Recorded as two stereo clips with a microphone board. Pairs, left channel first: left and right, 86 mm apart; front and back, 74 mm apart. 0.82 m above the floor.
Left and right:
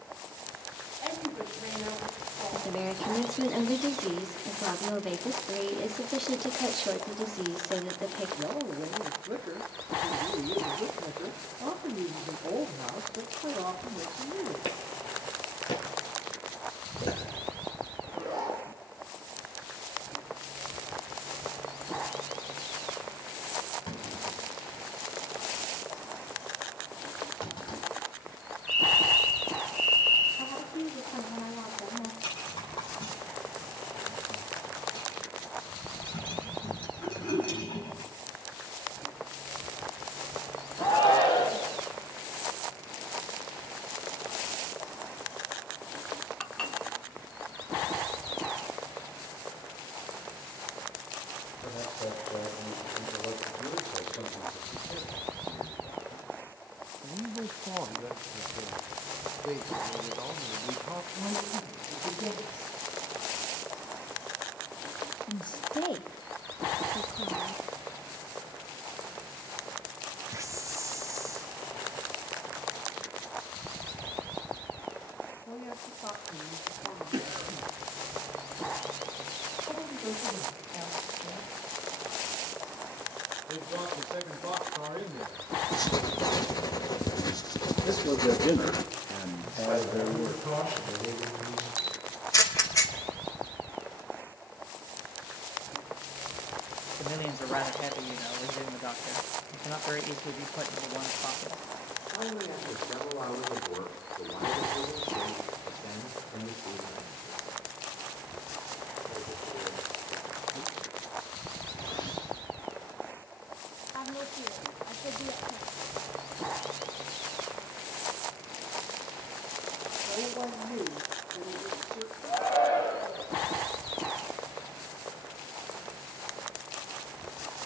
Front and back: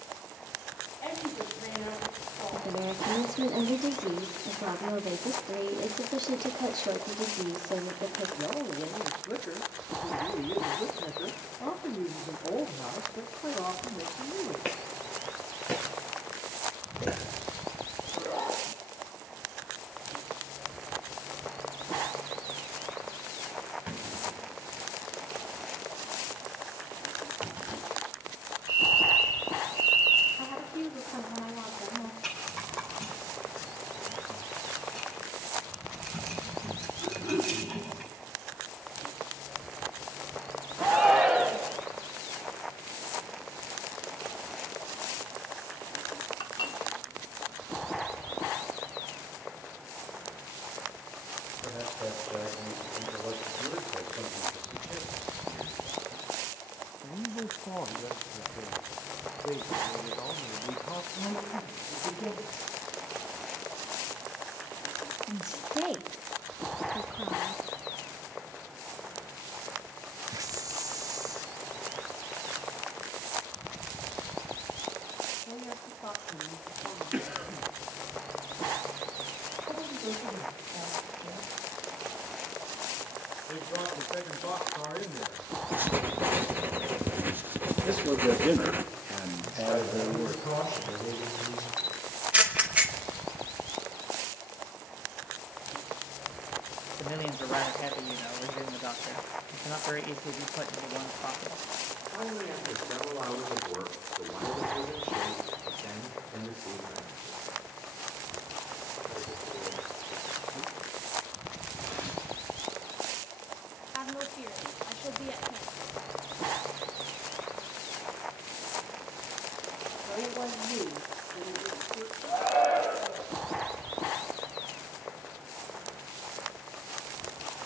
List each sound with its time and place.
1.0 s a woman speaking: 25° right, 5.5 m
2.5 s a woman speaking: 175° right, 1.6 m
8.4 s a man speaking: 55° right, 1.5 m
14.7 s a clap: 75° left, 2.5 m
18.0 s a zipper: 45° right, 4.5 m
23.9 s a clunk: 105° left, 3 m
28.7 s a fire alarm: 5° right, 6.5 m
30.4 s a woman speaking: 45° left, 6.5 m
32.2 s a rattle: 85° left, 7 m
37.0 s throat clearing: 35° left, 4.5 m
40.8 s a shout: 95° left, 3 m
46.4 s dishes clattering: 10° left, 0.9 m
51.6 s a man speaking: 95° left, 4 m
57.0 s a man speaking: 30° right, 0.9 m
61.1 s a woman speaking: 20° right, 8 m
65.3 s a woman speaking: 100° left, 1.1 m
70.3 s a hiss: 140° right, 0.7 m
75.4 s a woman speaking: 30° left, 1.8 m
77.1 s a cough: 105° right, 1.5 m
79.7 s a woman speaking: 160° right, 3 m
83.5 s a man speaking: 55° right, 3.5 m
85.7 s writing: 120° left, 0.6 m
87.8 s a man speaking: 115° left, 1.5 m
89.4 s a man speaking: 25° right, 9.5 m
91.8 s a camera shutter: 115° left, 1.2 m
97.0 s a man speaking: 45° left, 0.8 m
102.1 s a man speaking: 95° left, 3.5 m
109.1 s tearing paper: 60° left, 4 m
113.9 s a woman speaking: 75° left, 1.1 m
120.1 s a woman speaking: 45° right, 1.7 m
122.2 s a shout: 40° left, 5 m